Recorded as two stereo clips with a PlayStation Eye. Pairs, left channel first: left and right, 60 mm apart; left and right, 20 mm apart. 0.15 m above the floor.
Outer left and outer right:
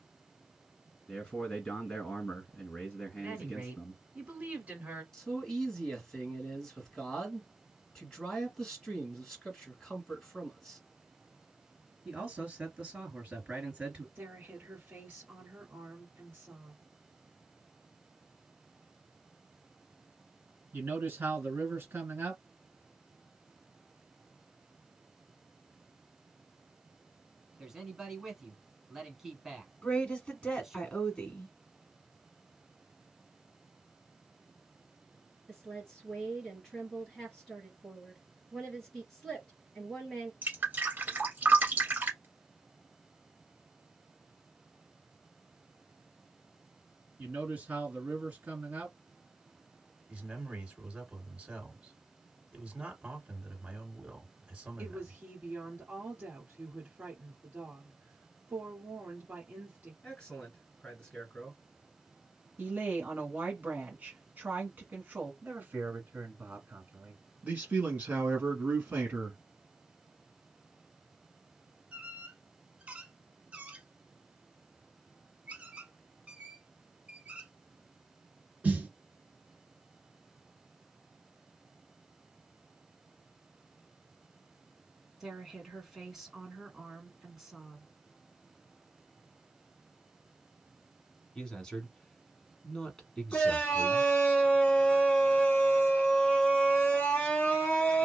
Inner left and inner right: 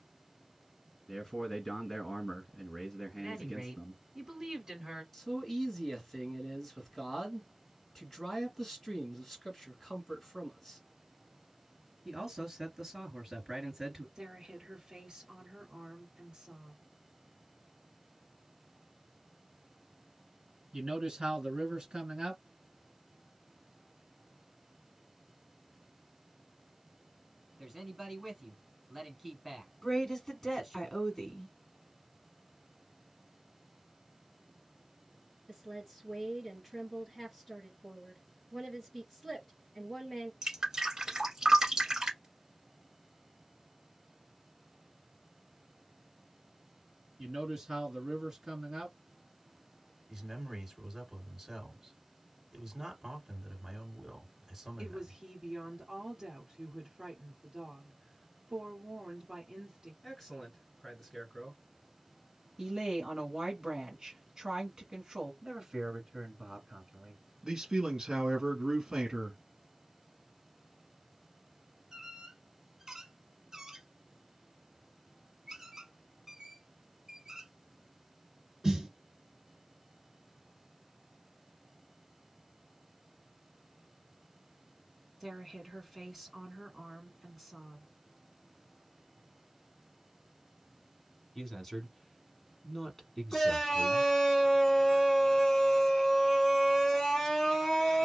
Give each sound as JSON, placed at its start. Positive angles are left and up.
{"t": 1.1, "sound": "a man speaking", "side_deg": 20, "distance_m": 2.0}
{"t": 3.2, "sound": "a woman speaking", "side_deg": -25, "distance_m": 1.9}
{"t": 5.1, "sound": "a man speaking", "side_deg": 10, "distance_m": 2.0}
{"t": 12.1, "sound": "a man speaking", "side_deg": -20, "distance_m": 2.5}
{"t": 14.2, "sound": "a woman speaking", "side_deg": -25, "distance_m": 1.7}
{"t": 20.7, "sound": "a man speaking", "side_deg": -40, "distance_m": 1.9}
{"t": 27.6, "sound": "a man speaking", "side_deg": -5, "distance_m": 1.0}
{"t": 29.8, "sound": "a woman speaking", "side_deg": 20, "distance_m": 1.1}
{"t": 35.5, "sound": "a woman speaking", "side_deg": 5, "distance_m": 1.9}
{"t": 40.4, "sound": "dripping", "side_deg": -30, "distance_m": 1.6}
{"t": 47.2, "sound": "a man speaking", "side_deg": -20, "distance_m": 2.5}
{"t": 50.1, "sound": "a man speaking", "side_deg": -20, "distance_m": 2.0}
{"t": 54.8, "sound": "a woman speaking", "side_deg": -25, "distance_m": 1.7}
{"t": 60.0, "sound": "a man speaking", "side_deg": 20, "distance_m": 2.0}
{"t": 62.6, "sound": "a woman speaking", "side_deg": -30, "distance_m": 1.4}
{"t": 65.4, "sound": "a man speaking", "side_deg": -30, "distance_m": 1.5}
{"t": 67.4, "sound": "a man speaking", "side_deg": -30, "distance_m": 1.2}
{"t": 71.9, "sound": "a squeak", "side_deg": -25, "distance_m": 0.8}
{"t": 78.6, "sound": "a snare drum", "side_deg": -25, "distance_m": 2.5}
{"t": 85.2, "sound": "a woman speaking", "side_deg": -5, "distance_m": 1.6}
{"t": 91.3, "sound": "a man speaking", "side_deg": 10, "distance_m": 1.2}
{"t": 93.3, "sound": "a shout", "side_deg": 20, "distance_m": 1.7}